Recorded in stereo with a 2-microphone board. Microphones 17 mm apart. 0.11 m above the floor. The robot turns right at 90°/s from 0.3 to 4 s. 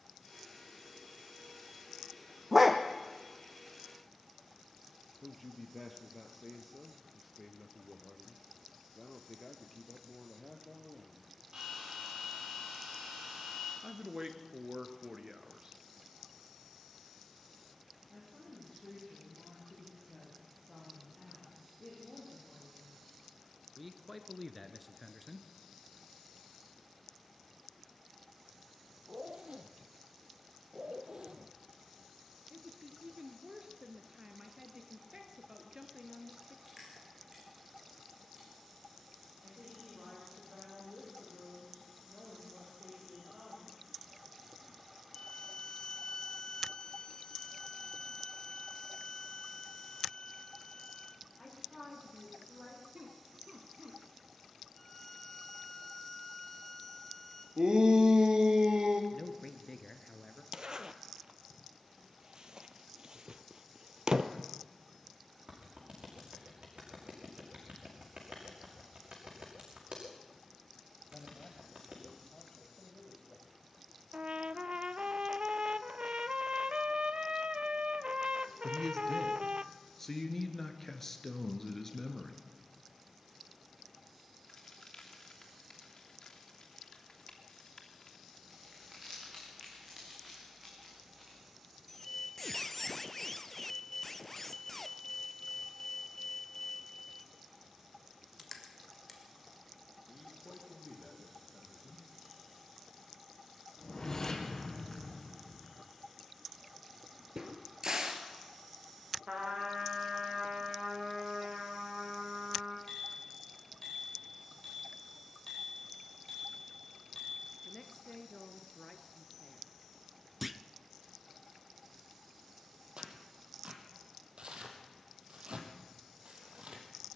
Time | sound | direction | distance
2.5 | a dog barking | 20° right (ahead or behind) | 1.6 m
5.2 | a man speaking | 5° left (ahead or behind) | 2 m
11.5 | a bell | 40° right (ahead or behind) | 9.5 m
13.8 | a man speaking | 30° right (ahead or behind) | 1.5 m
18.1 | a woman speaking | 20° right (ahead or behind) | 5.5 m
23.8 | a man speaking | 5° left (ahead or behind) | 1.1 m
29.1 | a zipper | 55° right (ahead or behind) | 1.3 m
32.5 | a woman speaking | 30° right (ahead or behind) | 1.5 m
36.6 | crushing | 20° right (ahead or behind) | 7.5 m
39.4 | a woman speaking | 30° right (ahead or behind) | 8 m
45.1 | a violin | 60° left (ahead or behind) | 0.5 m
51.4 | a woman speaking | 5° right (ahead or behind) | 8.5 m
52.9 | laughter | 60° right (ahead or behind) | 3.5 m
54.8 | a violin | 20° left (ahead or behind) | 0.8 m
57.6 | a shout | 45° right (ahead or behind) | 2.5 m
59.1 | a man speaking | 15° left (ahead or behind) | 1.6 m
60.5 | a zipper | 45° right (ahead or behind) | 0.9 m
65.5 | a clap | 75° right (ahead or behind) | 6 m
71.1 | a man speaking | 45° left (ahead or behind) | 3.5 m
74.1 | a trumpet | 65° right (ahead or behind) | 0.5 m
78.6 | a man speaking | 20° left (ahead or behind) | 1.8 m
84.5 | a crack | 35° left (ahead or behind) | 3 m
88.5 | crumpling | 5° right (ahead or behind) | 5.5 m
91.9 | a squeak | 15° left (ahead or behind) | 0.6 m
98.4 | crushing | 15° left (ahead or behind) | 2 m
100.1 | a man speaking | 15° right (ahead or behind) | 4 m
103.8 | a whoosh | 25° left (ahead or behind) | 2.5 m
107.3 | a crack | 30° right (ahead or behind) | 2 m
109.3 | a trumpet | 45° right (ahead or behind) | 4.5 m
112.9 | a bicycle bell | 15° left (ahead or behind) | 9.5 m
117.7 | a woman speaking | 30° left (ahead or behind) | 1.5 m
120.4 | a clunk | 5° right (ahead or behind) | 0.5 m
123.0 | tearing paper | 60° right (ahead or behind) | 2.5 m